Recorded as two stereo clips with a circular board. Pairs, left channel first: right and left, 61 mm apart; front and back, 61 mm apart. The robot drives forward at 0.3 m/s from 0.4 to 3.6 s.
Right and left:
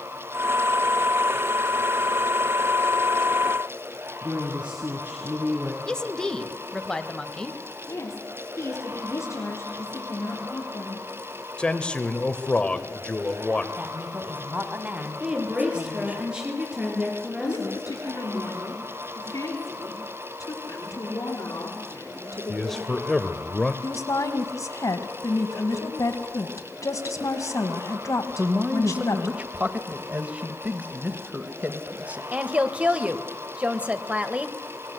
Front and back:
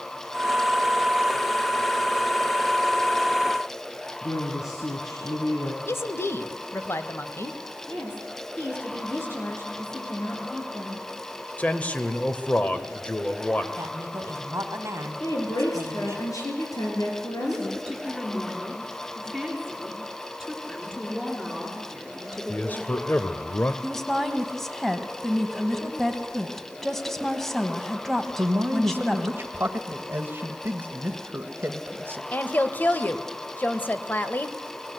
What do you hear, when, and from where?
4.2 s a woman speaking: 20° left, 3.5 m
5.8 s a woman speaking: 15° right, 1.3 m
7.9 s a woman speaking: 55° right, 8 m
11.6 s a man speaking: 35° right, 1.5 m
13.8 s a woman speaking: 150° left, 1.8 m
15.2 s a woman speaking: 20° left, 7.5 m
17.4 s a woman speaking: 80° right, 6 m
22.5 s a man speaking: 10° right, 1.0 m
23.8 s a woman speaking: 85° right, 2.5 m
28.4 s a man speaking: 145° left, 1.4 m
32.3 s a woman speaking: 40° left, 1.3 m